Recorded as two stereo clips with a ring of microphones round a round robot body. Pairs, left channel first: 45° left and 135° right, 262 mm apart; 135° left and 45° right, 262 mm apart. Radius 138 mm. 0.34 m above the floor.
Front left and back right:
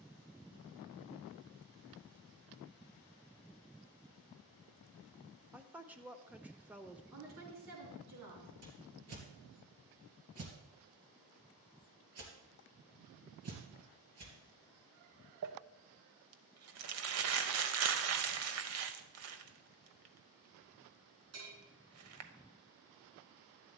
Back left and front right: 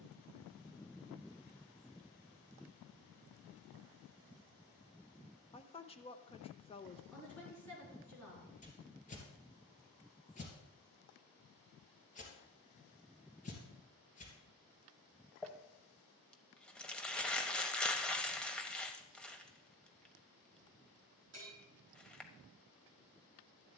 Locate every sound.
5.5 s a woman speaking: 150° left, 0.9 m
7.1 s a woman speaking: 140° right, 5 m
8.6 s a whoosh: 165° right, 2.5 m
15.4 s crumpling: 140° right, 0.9 m
21.3 s a bell: 105° right, 6.5 m